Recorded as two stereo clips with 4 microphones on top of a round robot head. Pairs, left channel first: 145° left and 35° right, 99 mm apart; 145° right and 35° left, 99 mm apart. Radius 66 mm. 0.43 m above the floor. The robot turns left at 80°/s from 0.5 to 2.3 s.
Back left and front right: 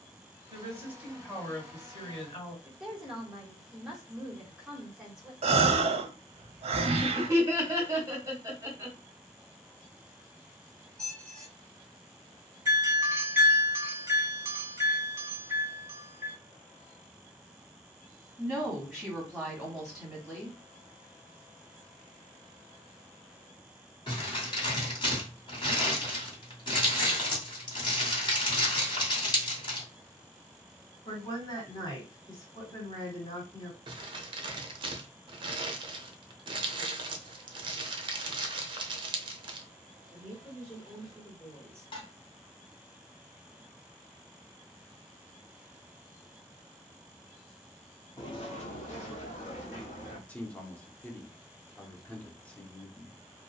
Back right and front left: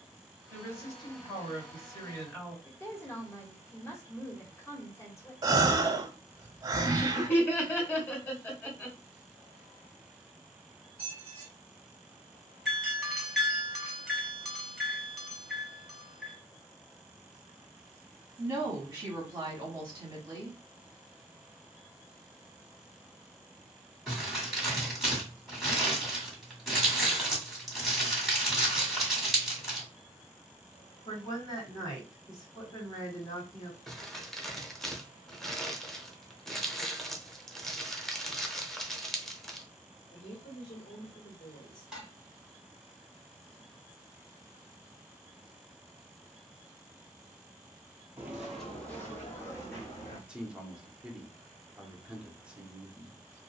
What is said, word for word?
The resisting power of the Syrian owl. If there's an All Might, he must move in a common sense way. No, she replied almost timidly. But when that night his footman ran to knocking up the Maple Vision aimed for the boys. It seems almost a pity how repentant the scene would be.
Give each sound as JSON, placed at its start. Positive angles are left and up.
{"t": 0.5, "sound": "a woman speaking", "azimuth_deg": -75, "distance_m": 2.0}
{"t": 2.6, "sound": "a woman speaking", "azimuth_deg": -115, "distance_m": 1.3}
{"t": 5.4, "sound": "a gasp", "azimuth_deg": -25, "distance_m": 0.5}
{"t": 6.9, "sound": "laughter", "azimuth_deg": -85, "distance_m": 1.7}
{"t": 11.0, "sound": "a squeak", "azimuth_deg": 60, "distance_m": 0.8}
{"t": 12.7, "sound": "a doorbell", "azimuth_deg": -60, "distance_m": 1.3}
{"t": 18.4, "sound": "a woman speaking", "azimuth_deg": 50, "distance_m": 1.3}
{"t": 24.1, "sound": "crumpling", "azimuth_deg": 125, "distance_m": 1.8}
{"t": 31.1, "sound": "a woman speaking", "azimuth_deg": 175, "distance_m": 1.9}
{"t": 33.9, "sound": "crumpling", "azimuth_deg": -60, "distance_m": 0.6}
{"t": 40.1, "sound": "a woman speaking", "azimuth_deg": -135, "distance_m": 1.9}
{"t": 41.9, "sound": "dishes clattering", "azimuth_deg": 120, "distance_m": 1.2}
{"t": 48.2, "sound": "footsteps", "azimuth_deg": 100, "distance_m": 0.5}
{"t": 50.3, "sound": "a man speaking", "azimuth_deg": 95, "distance_m": 0.8}